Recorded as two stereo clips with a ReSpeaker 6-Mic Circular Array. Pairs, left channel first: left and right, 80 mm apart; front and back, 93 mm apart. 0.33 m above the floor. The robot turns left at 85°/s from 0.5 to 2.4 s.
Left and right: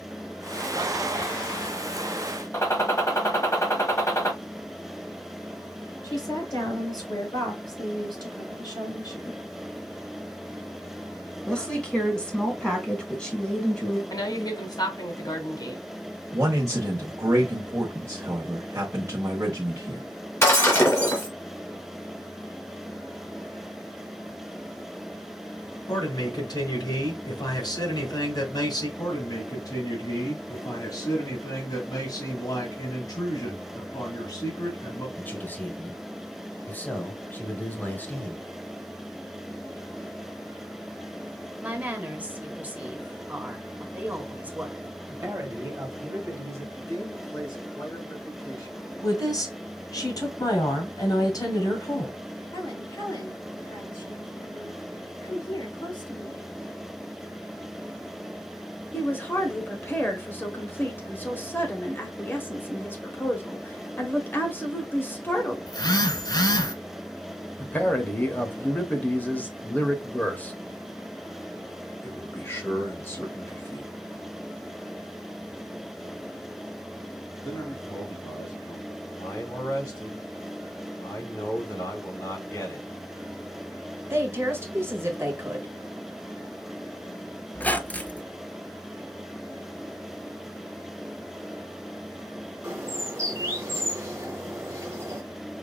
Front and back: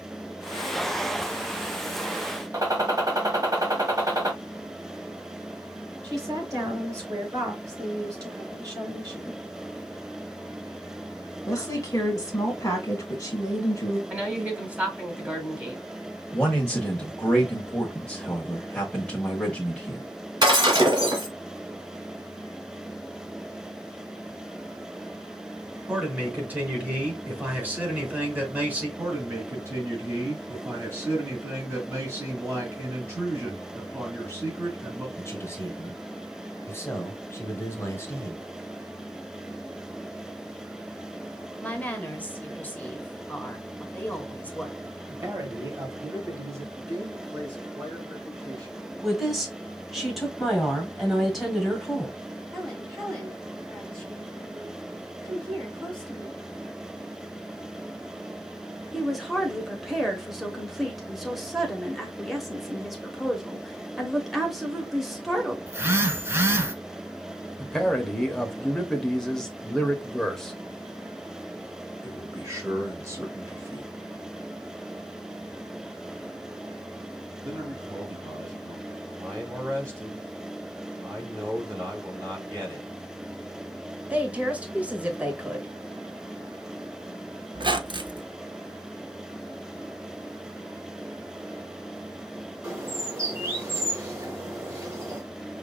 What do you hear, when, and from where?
2.5 s a gunshot: 140° left, 1.3 m
6.0 s a woman speaking: 125° left, 3.5 m
11.5 s a woman speaking: 15° left, 1.6 m
14.1 s a woman speaking: 105° left, 1.7 m
16.3 s a man speaking: 75° right, 1.1 m
20.4 s breaking glass: 145° left, 1.9 m
25.9 s a man speaking: 110° left, 2.5 m
29.0 s a man speaking: 125° left, 1.9 m
35.2 s a man speaking: 40° left, 1.3 m
41.6 s a woman speaking: 45° right, 1.2 m
45.1 s a man speaking: 130° right, 1.2 m
46.8 s a man speaking: 135° left, 3.5 m
49.0 s a woman speaking: 90° left, 1.9 m
52.5 s a woman speaking: 125° left, 3.5 m
58.9 s a woman speaking: 90° left, 1.3 m
65.7 s a phone buzzing: 120° left, 0.7 m
67.6 s a man speaking: 75° left, 0.9 m
72.0 s a man speaking: 140° left, 1.8 m
77.4 s a man speaking: 140° left, 3 m
79.0 s a man speaking: 125° left, 3 m
84.1 s a woman speaking: 120° right, 1.2 m
87.5 s a squeak: 160° left, 0.5 m
92.6 s a bird: 130° right, 1.3 m